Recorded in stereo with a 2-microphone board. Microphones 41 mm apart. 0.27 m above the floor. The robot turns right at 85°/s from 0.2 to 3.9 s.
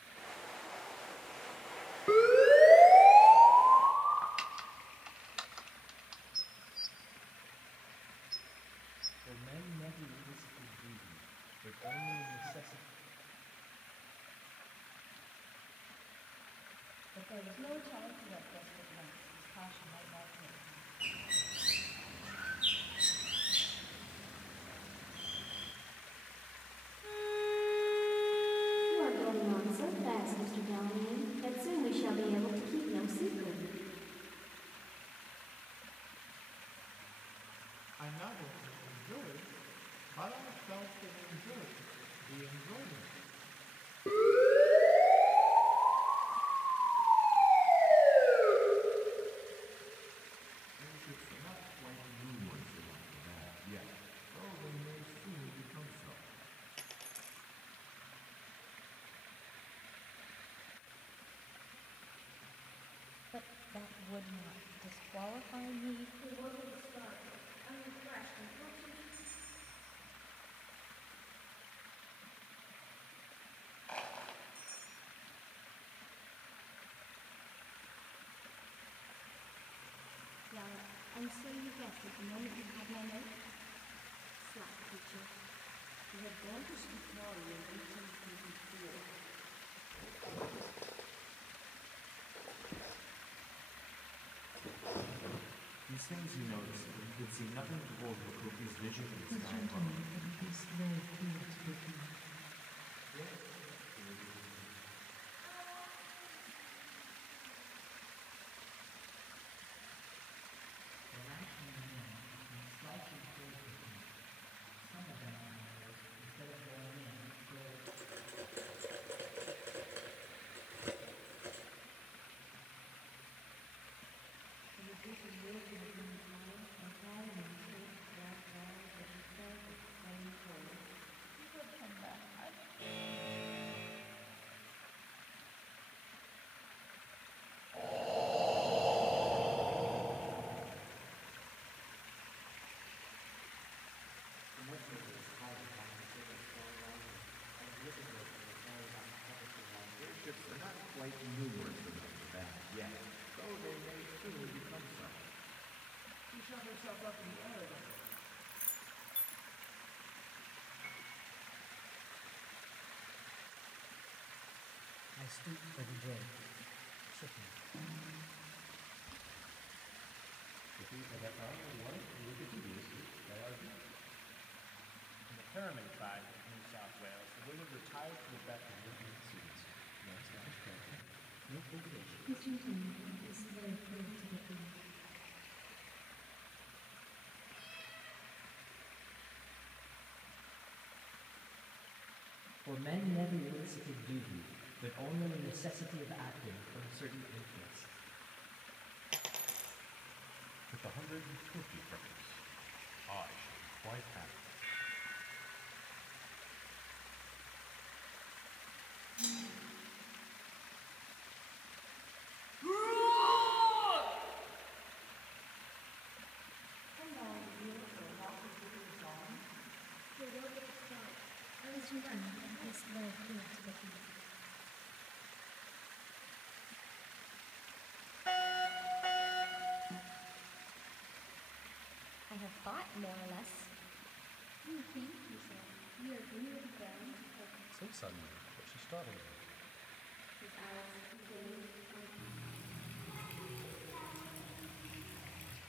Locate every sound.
2.1 s a siren: 30° left (ahead or behind), 2.5 m; by 4.3 s 15° right (ahead or behind), 1.9 m
4.4 s typing on a keyboard: 20° right (ahead or behind), 0.9 m
6.3 s dishes clattering: 15° right (ahead or behind), 0.6 m
9.2 s a man speaking: 30° right (ahead or behind), 1.1 m
11.8 s a cat meowing: 30° left (ahead or behind), 0.6 m
17.1 s a woman speaking: 40° left (ahead or behind), 1.9 m
21.0 s a bird: 30° right (ahead or behind), 1.7 m
27.0 s a violin: 60° left (ahead or behind), 4.5 m
28.9 s a woman speaking: 5° right (ahead or behind), 8.5 m
38.0 s a man speaking: 15° left (ahead or behind), 3 m
44.1 s a siren: 70° left (ahead or behind), 8 m; by 48.5 s 80° left, 10 m
50.8 s a man speaking: 65° right (ahead or behind), 3 m
56.8 s a dropped coin: 15° left (ahead or behind), 0.8 m
63.3 s a woman speaking: 15° left (ahead or behind), 1.0 m
66.2 s a woman speaking: 50° left (ahead or behind), 9 m
69.1 s a bell: 65° right (ahead or behind), 3 m
73.9 s crushing: 30° left (ahead or behind), 1.7 m
80.5 s a woman speaking: 15° right (ahead or behind), 3 m
86.1 s a woman speaking: 70° left (ahead or behind), 4.5 m
89.9 s a squeak: 70° left (ahead or behind), 0.9 m
95.9 s a man speaking: 55° left (ahead or behind), 2.5 m
99.3 s a woman speaking: 25° left (ahead or behind), 1.2 m
103.1 s a man speaking: 85° left, 9.5 m
105.4 s a child speaking: 15° right (ahead or behind), 6.5 m
111.1 s a man speaking: 35° right (ahead or behind), 4 m
117.9 s cutlery clinking: 75° right (ahead or behind), 1.6 m
124.8 s a woman speaking: 70° left (ahead or behind), 6 m
131.4 s a woman speaking: 35° left (ahead or behind), 1.9 m
132.8 s a buzzer: 70° left (ahead or behind), 3.5 m
137.7 s breathing: 10° left (ahead or behind), 4.5 m
144.6 s a man speaking: 60° left (ahead or behind), 7.5 m
150.0 s a man speaking: 40° right (ahead or behind), 4 m
156.3 s a woman speaking: 50° left (ahead or behind), 3 m
157.9 s keys jangling: 30° left (ahead or behind), 0.8 m
160.8 s a piano: 25° right (ahead or behind), 3.5 m
165.2 s a man speaking: 10° left (ahead or behind), 1.0 m
167.7 s a snare drum: 5° right (ahead or behind), 7.5 m
169.1 s boiling: 10° right (ahead or behind), 2 m
170.8 s a man speaking: 25° right (ahead or behind), 1.8 m
175.3 s a man speaking: 20° left (ahead or behind), 1.4 m
178.7 s a man speaking: 25° left (ahead or behind), 3.5 m
182.3 s a woman speaking: 20° right (ahead or behind), 4 m
187.5 s a cat meowing: 5° right (ahead or behind), 3.5 m
192.7 s a man speaking: 45° right (ahead or behind), 1.5 m
199.1 s a dropped coin: 30° right (ahead or behind), 1.0 m
200.7 s a man speaking: 40° left (ahead or behind), 1.2 m
204.6 s a bell: 65° left (ahead or behind), 5.5 m
209.2 s a clunk: 30° right (ahead or behind), 1.4 m
212.6 s a shout: 45° left (ahead or behind), 2.5 m
216.9 s a woman speaking: 75° left (ahead or behind), 8 m
220.2 s a woman speaking: 30° right (ahead or behind), 3.5 m
221.7 s a woman speaking: 5° right (ahead or behind), 1.2 m
228.3 s a fire alarm: 35° left (ahead or behind), 5.5 m
229.9 s a snare drum: 70° right (ahead or behind), 0.7 m
232.3 s a woman speaking: 25° left (ahead or behind), 0.9 m
234.6 s a woman speaking: 5° right (ahead or behind), 2.5 m
237.7 s a man speaking: 10° left (ahead or behind), 1.0 m
240.4 s a woman speaking: 5° left (ahead or behind), 5 m
242.2 s a running tap: 45° left (ahead or behind), 1.8 m